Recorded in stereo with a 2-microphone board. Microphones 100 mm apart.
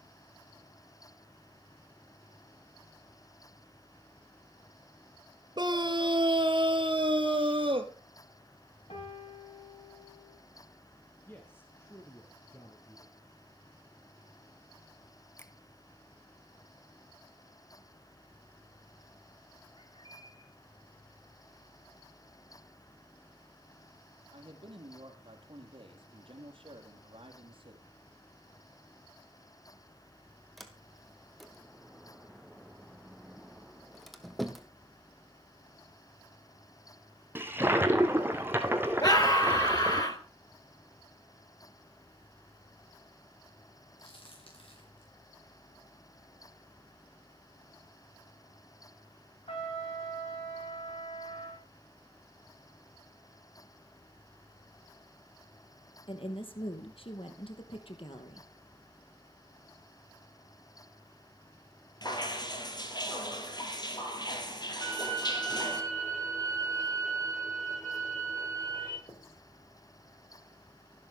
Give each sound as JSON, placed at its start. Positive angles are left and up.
{"t": 5.6, "sound": "a scream", "side_deg": -45, "distance_m": 2.0}
{"t": 8.9, "sound": "a piano", "side_deg": 85, "distance_m": 7.0}
{"t": 11.2, "sound": "a man speaking", "side_deg": 20, "distance_m": 3.0}
{"t": 15.4, "sound": "a finger snap", "side_deg": 20, "distance_m": 1.3}
{"t": 19.8, "sound": "a bird", "side_deg": 60, "distance_m": 4.0}
{"t": 24.3, "sound": "a man speaking", "side_deg": -65, "distance_m": 3.0}
{"t": 30.6, "sound": "a sliding door", "side_deg": 0, "distance_m": 1.7}
{"t": 37.4, "sound": "a toilet flushing", "side_deg": -25, "distance_m": 1.8}
{"t": 39.0, "sound": "a scream", "side_deg": 40, "distance_m": 2.0}
{"t": 44.0, "sound": "a crack", "side_deg": 60, "distance_m": 6.5}
{"t": 49.5, "sound": "a trumpet", "side_deg": 75, "distance_m": 5.0}
{"t": 56.1, "sound": "a woman speaking", "side_deg": 65, "distance_m": 3.0}
{"t": 62.0, "sound": "dripping", "side_deg": 45, "distance_m": 3.5}
{"t": 64.8, "sound": "a violin", "side_deg": 15, "distance_m": 8.5}
{"t": 69.1, "sound": "writing", "side_deg": 75, "distance_m": 8.0}